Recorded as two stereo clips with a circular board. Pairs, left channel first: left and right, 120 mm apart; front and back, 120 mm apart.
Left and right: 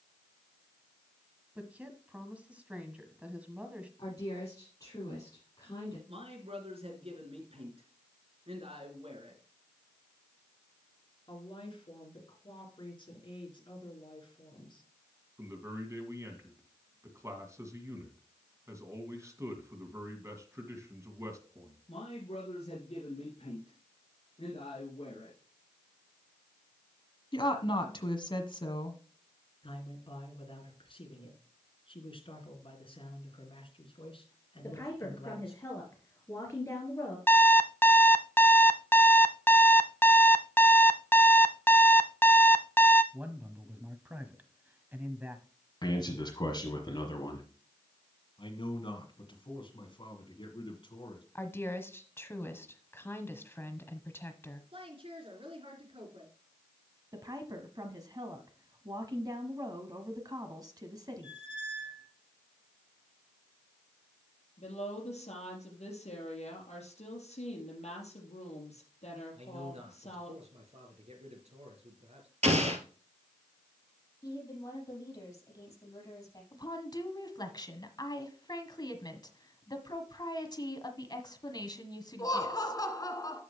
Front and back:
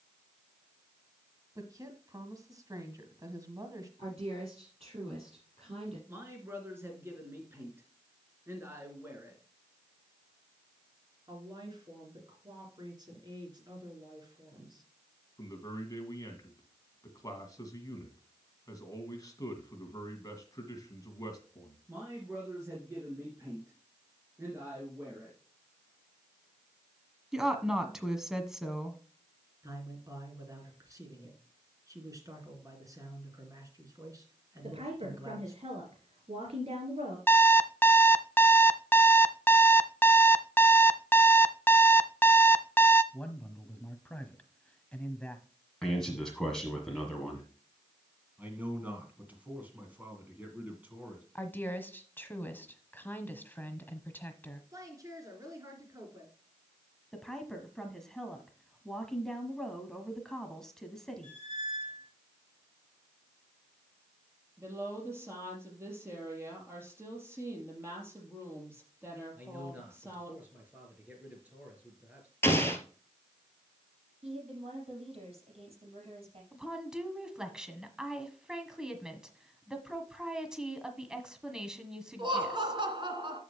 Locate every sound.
1.6 s a woman speaking: 160° right, 1.6 m
4.0 s a woman speaking: 145° left, 5.5 m
6.1 s a man speaking: 115° right, 3 m
11.3 s a woman speaking: 130° left, 3.5 m
15.4 s a man speaking: 40° right, 2.0 m
21.9 s a man speaking: 115° left, 3 m
27.3 s a woman speaking: 95° left, 1.4 m
29.6 s a man speaking: 125° left, 3 m
34.6 s a woman speaking: 155° left, 3 m
37.3 s an alarm clock: 45° left, 0.6 m
43.1 s a man speaking: 50° right, 1.0 m
45.8 s a man speaking: 85° left, 1.4 m
48.4 s a man speaking: 110° left, 1.9 m
51.4 s a woman speaking: 50° left, 1.1 m
54.7 s a woman speaking: 120° right, 3.5 m
57.1 s a woman speaking: 80° right, 1.1 m
61.2 s a squeak: 135° left, 3 m
64.6 s a woman speaking: 110° left, 4 m
69.3 s a man speaking: 105° right, 3 m
72.4 s an explosion: 70° right, 1.5 m
74.2 s a woman speaking: 145° left, 5.5 m
76.5 s a woman speaking: 100° left, 1.4 m
82.2 s laughter: 140° left, 1.9 m